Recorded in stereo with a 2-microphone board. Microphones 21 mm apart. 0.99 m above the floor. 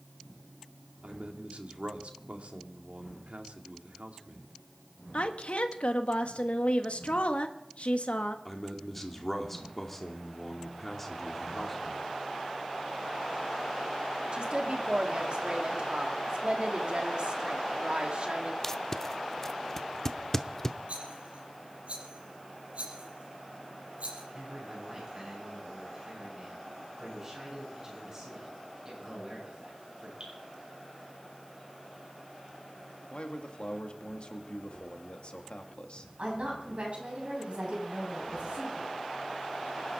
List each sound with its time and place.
1.0 s a man speaking: 75° right (ahead or behind), 1.9 m
5.1 s a woman speaking: 70° left (ahead or behind), 1.3 m
8.4 s a man speaking: 5° left (ahead or behind), 2.5 m
14.3 s a woman speaking: 55° right (ahead or behind), 2 m
18.6 s tape being pulled: 15° left (ahead or behind), 0.6 m
20.9 s a rattle: 70° right (ahead or behind), 4.5 m
24.3 s a man speaking: 30° right (ahead or behind), 9.5 m
30.2 s dripping: 50° right (ahead or behind), 4.5 m
33.1 s a man speaking: 55° left (ahead or behind), 2.0 m
36.2 s a woman speaking: 65° right (ahead or behind), 8.5 m